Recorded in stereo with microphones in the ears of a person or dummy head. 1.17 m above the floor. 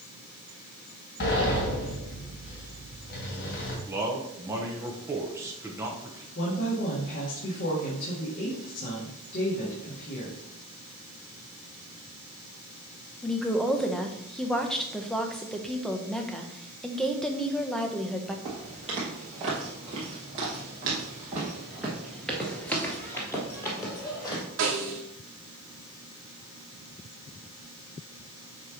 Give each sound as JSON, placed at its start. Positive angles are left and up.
{"t": 1.2, "sound": "a sliding door", "side_deg": 55, "distance_m": 2.0}
{"t": 3.9, "sound": "a man speaking", "side_deg": -15, "distance_m": 0.9}
{"t": 6.3, "sound": "a woman speaking", "side_deg": 55, "distance_m": 1.8}
{"t": 13.2, "sound": "a woman speaking", "side_deg": 5, "distance_m": 0.8}
{"t": 18.4, "sound": "footsteps", "side_deg": -30, "distance_m": 2.5}
{"t": 24.6, "sound": "a snare drum", "side_deg": -65, "distance_m": 1.6}